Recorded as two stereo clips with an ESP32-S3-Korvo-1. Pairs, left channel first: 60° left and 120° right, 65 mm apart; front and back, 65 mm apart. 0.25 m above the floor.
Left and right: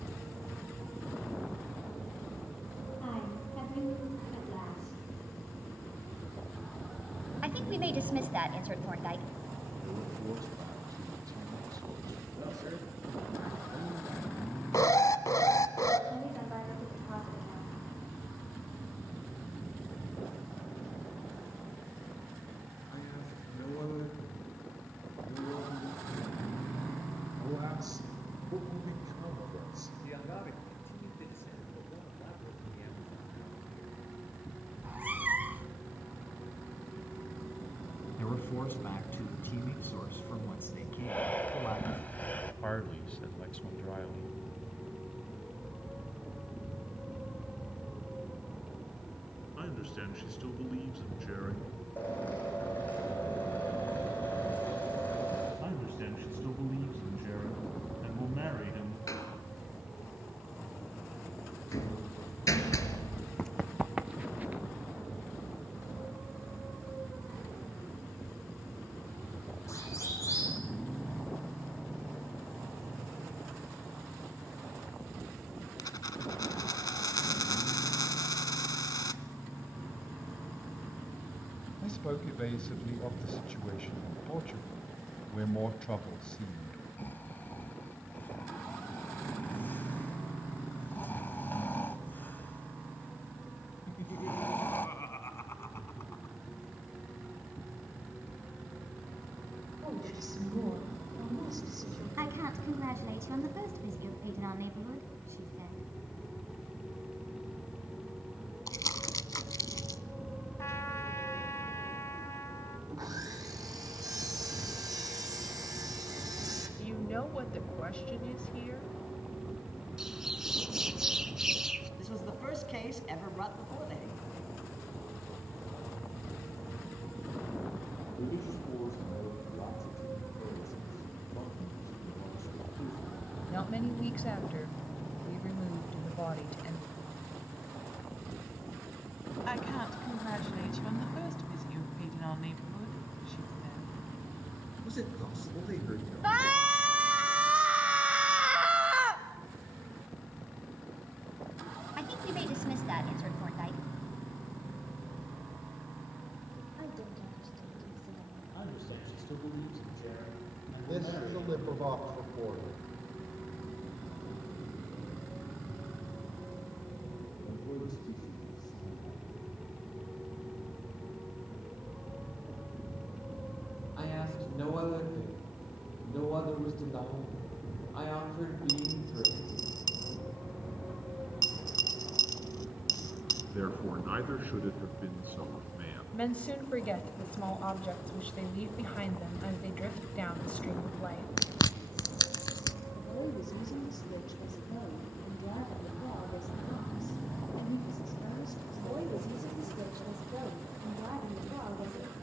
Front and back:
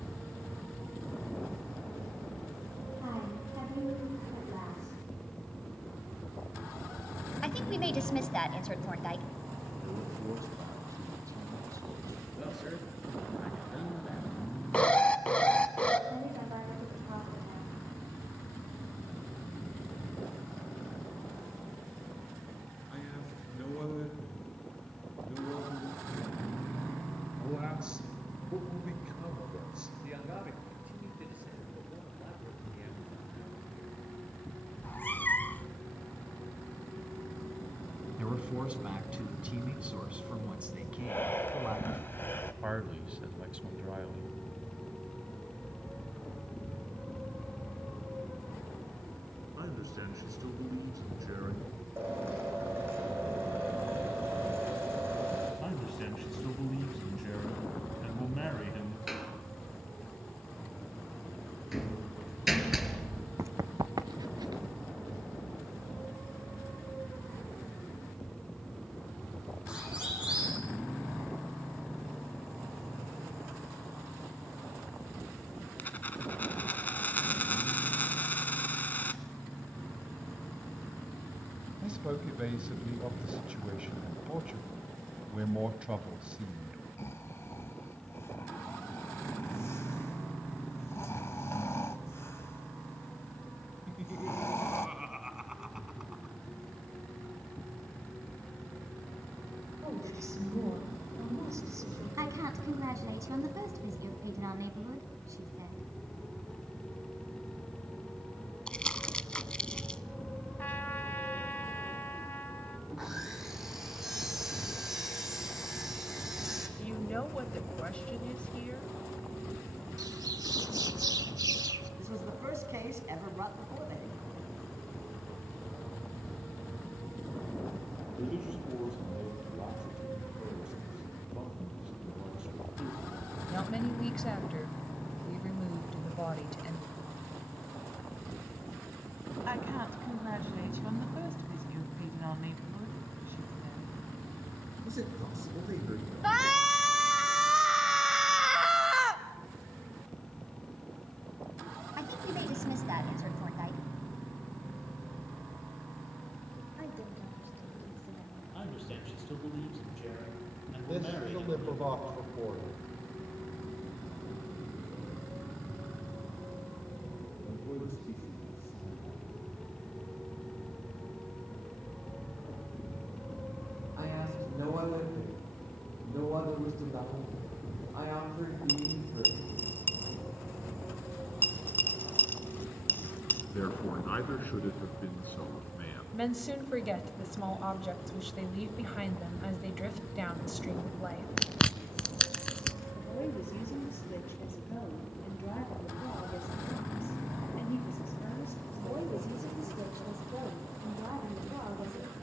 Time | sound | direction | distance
3.0 | a woman speaking | 130° left | 8 m
7.4 | a woman speaking | 70° right | 1.8 m
9.8 | a man speaking | 145° right | 7 m
12.3 | a man speaking | 95° right | 4 m
14.7 | an alarm | 70° left | 1.6 m
16.1 | a woman speaking | 160° left | 8.5 m
22.9 | a man speaking | 85° left | 4 m
27.4 | a man speaking | 105° right | 4.5 m
30.0 | a man speaking | 115° left | 4.5 m
34.8 | a cat meowing | 60° right | 0.7 m
38.2 | a man speaking | 110° left | 2.5 m
41.0 | breathing | 15° left | 1.2 m
42.6 | a man speaking | 120° left | 1.4 m
49.6 | a man speaking | 160° left | 3 m
52.0 | a drill | 125° left | 7.5 m
55.6 | a man speaking | 85° right | 1.9 m
59.1 | a door slam | 95° left | 2.5 m
63.4 | running footsteps | 140° left | 0.7 m
69.7 | a siren | 105° left | 9.5 m
75.8 | a dropped coin | 60° left | 0.9 m
81.8 | a man speaking | 120° left | 1.1 m
87.0 | snoring | 15° left | 0.9 m
93.9 | laughter | 100° left | 2 m
99.8 | a woman speaking | 140° right | 9.5 m
102.2 | a woman speaking | 160° right | 1.8 m
108.7 | crumpling | 75° left | 0.8 m
110.6 | a trumpet | 50° left | 2 m
112.9 | sawing | 95° right | 3.5 m
116.8 | a woman speaking | 30° left | 1.0 m
120.0 | a bird | 160° left | 0.6 m
122.0 | a man speaking | 145° left | 2 m
128.2 | a man speaking | 100° left | 7.5 m
133.5 | a woman speaking | 60° left | 1.0 m
139.5 | a woman speaking | 135° left | 1.7 m
144.8 | a man speaking | 145° left | 4.5 m
146.2 | a shout | 110° right | 0.9 m
152.0 | a woman speaking | 170° left | 2 m
156.8 | a woman speaking | 125° right | 5.5 m
158.5 | a man speaking | 85° left | 8 m
160.9 | a man speaking | 115° right | 7 m
167.4 | a man speaking | 70° left | 6.5 m
174.0 | a man speaking | 135° left | 8 m
178.7 | a dropped coin | 55° left | 0.6 m
183.5 | a man speaking | 60° right | 2.5 m
186.1 | a woman speaking | 85° left | 1.5 m
191.4 | chewing | 75° left | 0.6 m
192.9 | a woman speaking | 65° left | 6 m
198.7 | a woman speaking | 145° right | 7.5 m